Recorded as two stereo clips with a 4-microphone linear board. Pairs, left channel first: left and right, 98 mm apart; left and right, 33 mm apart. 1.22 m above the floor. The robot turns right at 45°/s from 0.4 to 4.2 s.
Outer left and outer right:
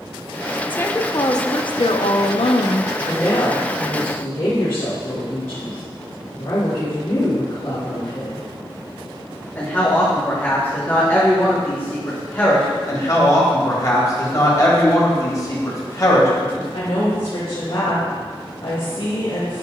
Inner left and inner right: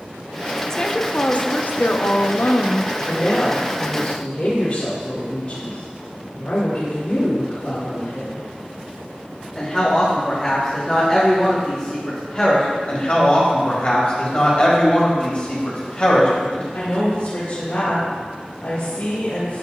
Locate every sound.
0.7 s a woman speaking: 15° left, 0.6 m; by 2.9 s 115° left, 0.6 m
3.1 s a woman speaking: 15° left, 2.5 m; by 8.5 s 70° left, 2.5 m
9.6 s a man speaking: 25° left (ahead or behind), 1.7 m
12.9 s a man speaking: 35° left (ahead or behind), 2 m
16.7 s a woman speaking: 65° left (ahead or behind), 2 m